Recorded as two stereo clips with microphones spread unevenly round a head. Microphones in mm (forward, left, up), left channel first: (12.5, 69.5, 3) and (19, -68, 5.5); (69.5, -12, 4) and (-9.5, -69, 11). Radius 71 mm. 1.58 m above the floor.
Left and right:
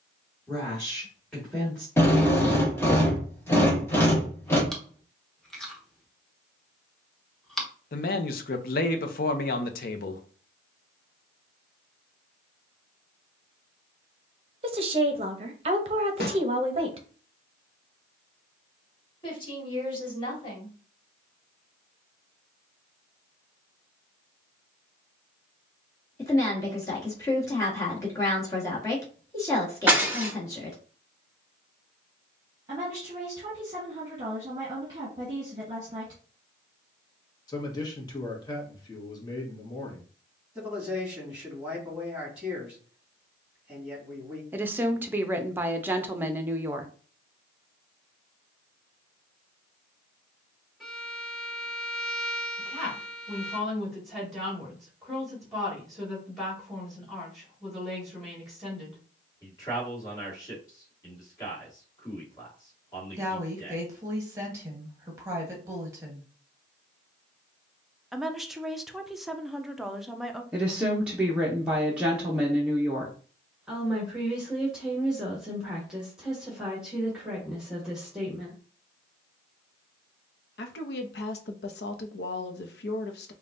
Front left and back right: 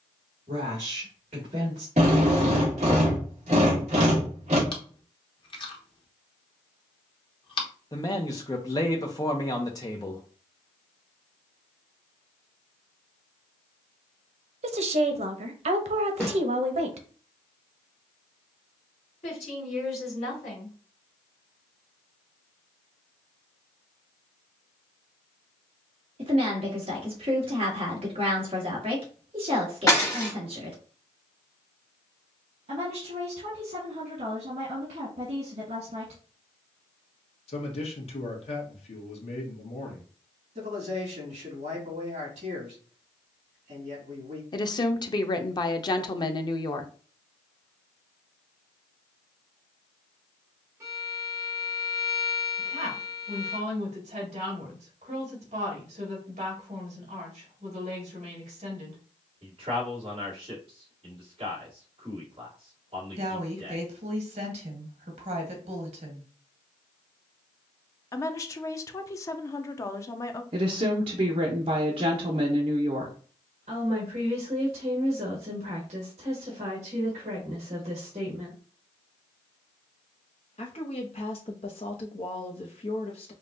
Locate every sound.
0.5 s a woman speaking: straight behind, 1.7 m
2.0 s a drill: 170° left, 0.9 m
4.7 s chewing: 5° left, 1.1 m
7.9 s a man speaking: 100° left, 0.6 m
14.6 s a woman speaking: 140° right, 0.8 m
16.2 s a snare drum: 120° left, 1.2 m
19.2 s a woman speaking: 40° left, 1.9 m
26.2 s a woman speaking: 165° left, 1.5 m
29.9 s breaking glass: 15° right, 1.5 m
32.7 s a woman speaking: 150° right, 1.3 m
37.5 s a man speaking: 30° left, 1.3 m
40.5 s a man speaking: 170° right, 2 m
44.5 s a woman speaking: 10° right, 0.7 m
50.8 s a violin: 175° right, 1.1 m
52.6 s a woman speaking: 175° right, 2 m
59.4 s a man speaking: 160° left, 1.8 m
63.2 s a woman speaking: 160° right, 1.3 m
68.1 s a woman speaking: straight ahead, 0.5 m
70.5 s a woman speaking: 170° right, 0.7 m
73.7 s a woman speaking: 175° right, 1.4 m
80.6 s a woman speaking: 90° left, 0.7 m